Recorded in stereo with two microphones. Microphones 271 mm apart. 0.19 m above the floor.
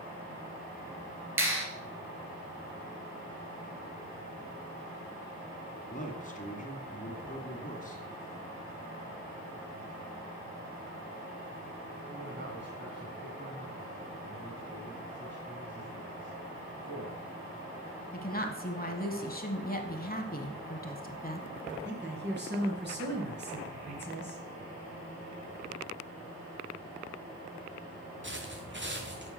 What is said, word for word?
Hello, stranger. You report your voice. I cannot see why Lucy shouldn't yet be happy, protested Beth. I think I hear someone pursuing us, Princess.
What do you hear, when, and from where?
1.4 s a clap: 45° right (ahead or behind), 2.5 m
5.9 s a man speaking: 30° left (ahead or behind), 1.6 m
12.1 s a man speaking: 40° right (ahead or behind), 2.0 m
18.1 s a woman speaking: 30° left (ahead or behind), 1.1 m
21.7 s a woman speaking: 35° right (ahead or behind), 2.5 m
28.2 s footsteps: 40° right (ahead or behind), 1.4 m